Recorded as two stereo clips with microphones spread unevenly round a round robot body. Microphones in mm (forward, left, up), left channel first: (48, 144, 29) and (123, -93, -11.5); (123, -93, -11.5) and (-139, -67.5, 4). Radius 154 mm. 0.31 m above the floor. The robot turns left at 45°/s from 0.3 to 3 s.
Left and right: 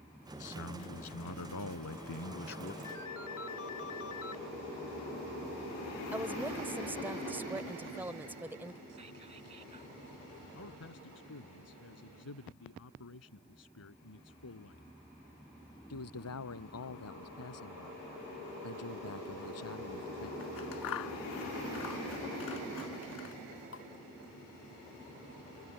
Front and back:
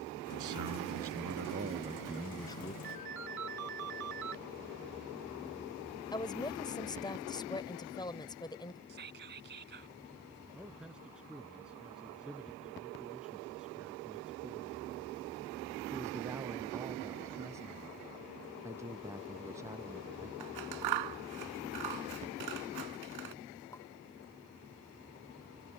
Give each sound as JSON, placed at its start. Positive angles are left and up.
{"t": 0.3, "sound": "a man speaking", "azimuth_deg": 170}
{"t": 2.8, "sound": "a ringtone", "azimuth_deg": 160}
{"t": 6.1, "sound": "a woman speaking", "azimuth_deg": -35}
{"t": 8.9, "sound": "whispering", "azimuth_deg": -140}
{"t": 10.5, "sound": "a man speaking", "azimuth_deg": 85}
{"t": 15.9, "sound": "a man speaking", "azimuth_deg": 95}
{"t": 20.4, "sound": "scissors", "azimuth_deg": 155}
{"t": 23.7, "sound": "a pop", "azimuth_deg": 75}